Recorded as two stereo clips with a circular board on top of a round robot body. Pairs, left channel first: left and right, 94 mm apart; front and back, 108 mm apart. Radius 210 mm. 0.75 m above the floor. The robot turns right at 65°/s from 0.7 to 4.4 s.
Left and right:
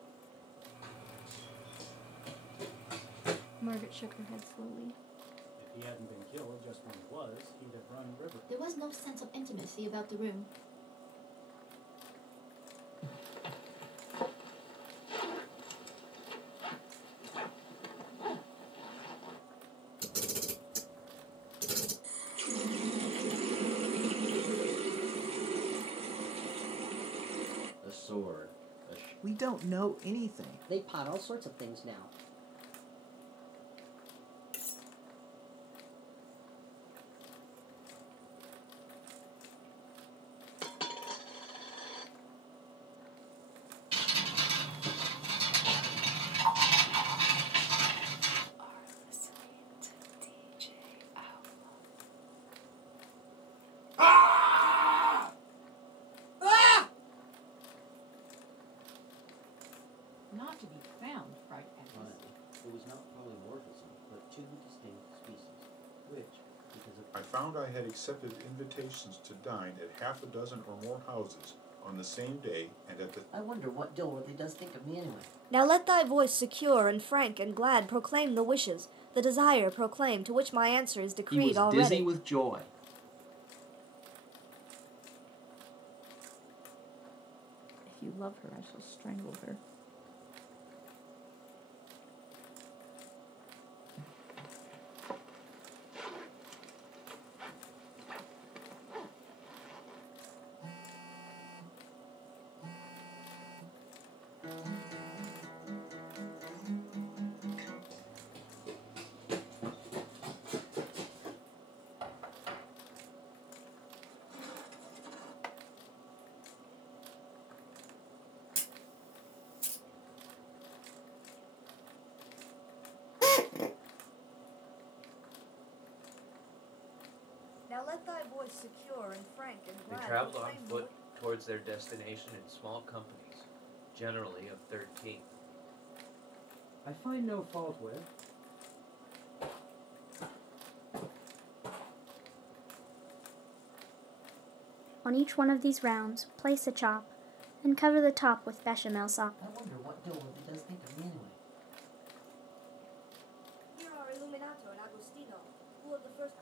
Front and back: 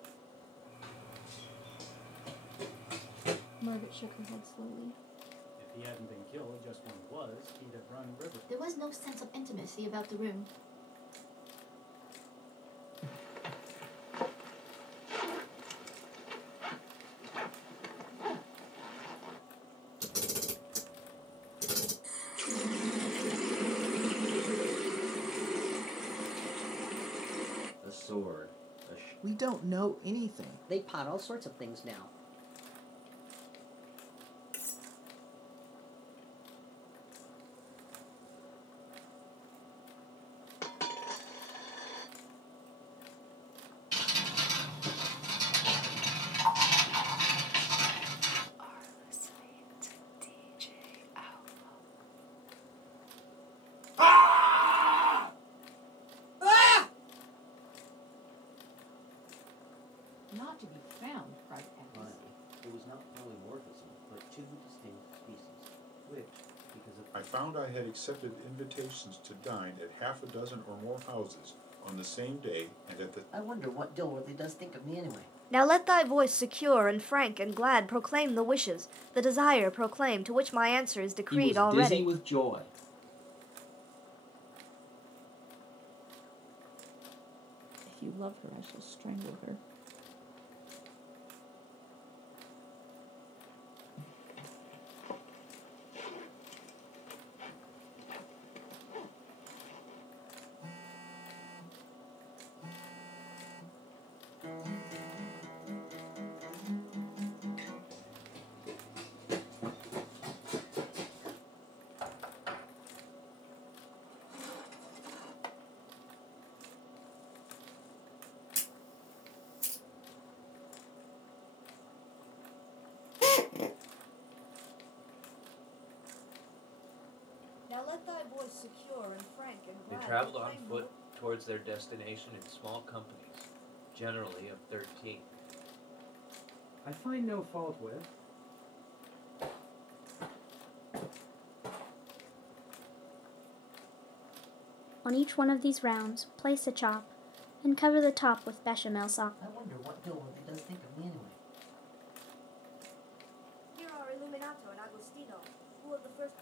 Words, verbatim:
Margaret shook her head slowly. If he hadn't been killed just when he was, he'd have run river. There was no sense of intimacy about the room. A sword. A sh we don't know anything. They pot all sorts of things now. Not to be found, cried Agnes. It was not polymorphism, but two distinct species, which, because of... I found I had accepted invitations to dine at half a dozen or more houses on the same day, and at the... I wonder what Dilworthy does think of me anyway. Now let thy voice secure and frank and glad proclaim the wishes, the desire proclaim, to which my answer is decreed he was already. Dizzy with joy. If you love her, I shall strangle her. Now let thy voice secure and frank and glad. They traveled on foot towards their destination in small companies, generally of thirteen. I find no fault with. On each one of these rounds, place a chop, and cover the top with bechamel sauce. I wonder what Dilworthy does think of me anyway. Here are Illuminato and Agostino, who of the first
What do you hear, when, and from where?
0.8 s running footsteps: 35° right, 1.1 m; by 3.5 s 170° left, 3 m
3.6 s a woman speaking: 25° right, 0.8 m; by 5.0 s 25° left, 0.8 m
5.6 s a man speaking: 125° right, 3 m
8.5 s a woman speaking: 110° right, 3.5 m
13.0 s a zipper: 85° left, 1.2 m
20.0 s a camera shutter: 120° right, 2 m
22.0 s a running tap: 95° right, 0.7 m
27.8 s a man speaking: 115° right, 2 m
29.2 s a man speaking: 140° right, 0.7 m
30.7 s a man speaking: 90° right, 0.8 m
34.5 s cutlery clinking: 70° left, 0.7 m
40.6 s a dropped coin: 65° left, 0.6 m
43.9 s dripping: 120° right, 3.5 m
48.6 s whispering: 95° right, 2.0 m
54.0 s a scream: 125° right, 2.5 m
56.4 s a scream: 115° right, 4 m
60.3 s a woman speaking: 120° right, 2.5 m
61.9 s a man speaking: 125° right, 3 m
67.1 s a man speaking: 140° right, 1.8 m
73.3 s a man speaking: 110° right, 2.5 m
75.5 s a woman speaking: 100° right, 0.6 m
81.3 s a man speaking: 5° left, 1.3 m
87.9 s a woman speaking: 160° left, 0.5 m
94.0 s a zipper: 5° right, 0.7 m
100.6 s a phone buzzing: 135° right, 2.5 m
104.4 s a guitar: 145° right, 2 m
107.9 s running footsteps: 80° right, 0.9 m; by 111.4 s 130° right, 2.5 m
112.0 s knocking: 125° right, 4 m
114.0 s crushing: 115° right, 4 m
115.4 s chopping: 15° left, 1.1 m
118.5 s a camera shutter: 115° right, 3 m
123.2 s a drill: 40° left, 0.5 m
127.7 s a woman speaking: 25° left, 1.4 m
129.9 s a man speaking: 140° right, 1.9 m
136.8 s a man speaking: 125° right, 3.5 m
139.4 s footsteps: 100° left, 1.2 m; by 142.0 s 85° right, 1.3 m
145.1 s a woman speaking: 40° right, 0.7 m
149.4 s a man speaking: 125° right, 4.5 m
153.8 s a woman speaking: 115° right, 2.0 m